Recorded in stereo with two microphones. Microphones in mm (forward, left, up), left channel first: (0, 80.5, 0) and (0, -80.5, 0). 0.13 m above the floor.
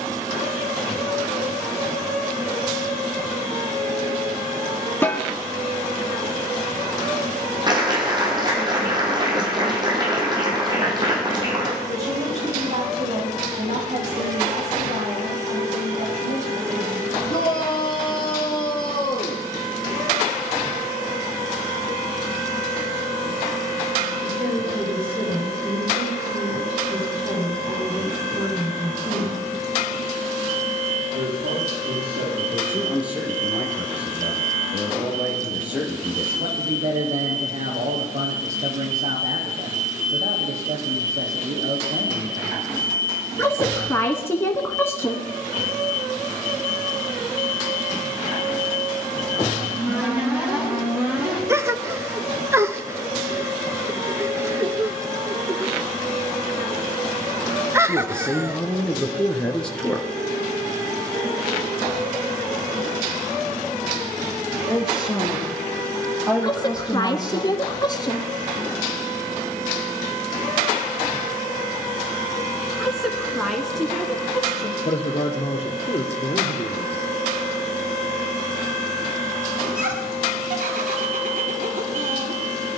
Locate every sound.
5.0 s a snare drum: 15° left (ahead or behind), 1.6 m
7.7 s a clap: 30° right (ahead or behind), 4.5 m
11.9 s a woman speaking: 45° right (ahead or behind), 8 m
17.3 s a shout: 30° left (ahead or behind), 2.5 m
24.2 s a woman speaking: 15° right (ahead or behind), 10 m
31.1 s a man speaking: 75° right (ahead or behind), 6.5 m
32.5 s a man speaking: 10° right (ahead or behind), 4 m
36.4 s a man speaking: 55° right (ahead or behind), 5 m
43.4 s a woman speaking: 15° left (ahead or behind), 1.3 m
49.5 s a cupboard door: 10° right (ahead or behind), 7 m
51.5 s a gasp: 15° right (ahead or behind), 0.7 m
57.9 s a man speaking: 5° left (ahead or behind), 1.8 m
64.7 s a woman speaking: 5° right (ahead or behind), 5.5 m
66.4 s a woman speaking: 25° left (ahead or behind), 1.1 m
72.8 s a woman speaking: centre (ahead or behind), 1.2 m
74.8 s a man speaking: 40° left (ahead or behind), 2.5 m
79.6 s laughter: 65° right (ahead or behind), 4 m